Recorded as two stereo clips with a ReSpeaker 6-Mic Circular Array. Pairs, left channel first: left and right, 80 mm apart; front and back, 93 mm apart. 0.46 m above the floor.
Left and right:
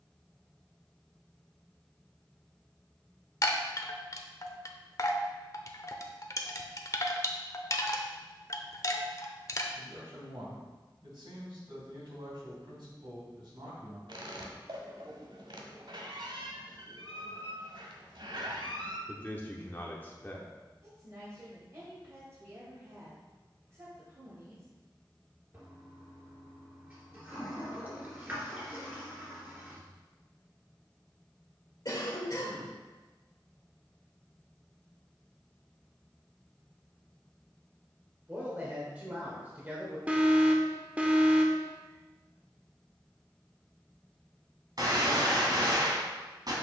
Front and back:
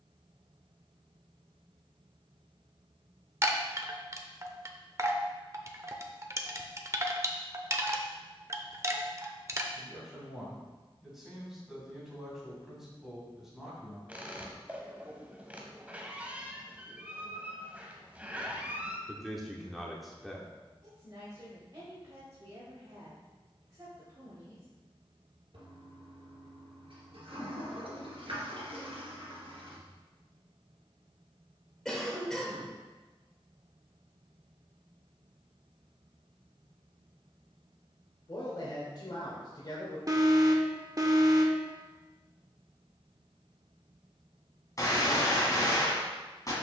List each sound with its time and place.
3.4 s a chime: 125° left, 0.6 m
9.8 s a man speaking: 95° right, 3 m
14.1 s a squeak: 105° right, 0.9 m
19.1 s a man speaking: 90° left, 0.8 m
20.8 s a woman speaking: 135° right, 1.7 m
25.5 s a toilet flushing: 160° right, 2.5 m
31.9 s a cough: 80° left, 2.0 m
38.3 s a man speaking: 25° right, 1.4 m
40.1 s an alarm: 155° right, 0.7 m
44.8 s a gunshot: 55° right, 1.7 m